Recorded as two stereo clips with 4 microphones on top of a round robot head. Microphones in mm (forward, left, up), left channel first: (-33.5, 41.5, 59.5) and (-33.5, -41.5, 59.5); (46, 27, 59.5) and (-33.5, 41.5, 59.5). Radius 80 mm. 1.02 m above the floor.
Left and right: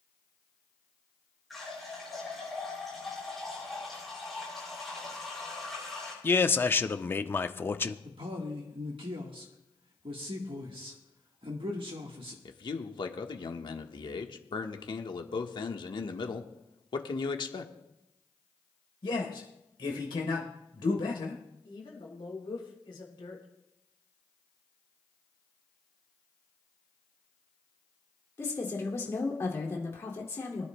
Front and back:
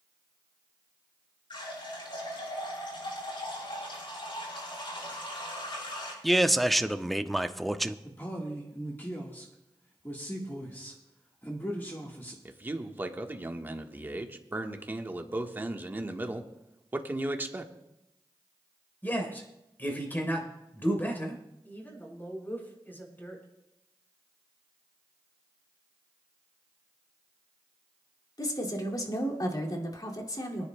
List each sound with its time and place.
1.5 s a running tap: straight ahead, 6.5 m
6.2 s a man speaking: 75° left, 0.7 m
8.1 s a man speaking: 80° right, 1.5 m
12.4 s a man speaking: 105° left, 1.3 m
19.0 s a man speaking: 55° left, 3.5 m
21.6 s a woman speaking: 55° left, 4.5 m
28.4 s a woman speaking: 25° left, 2.5 m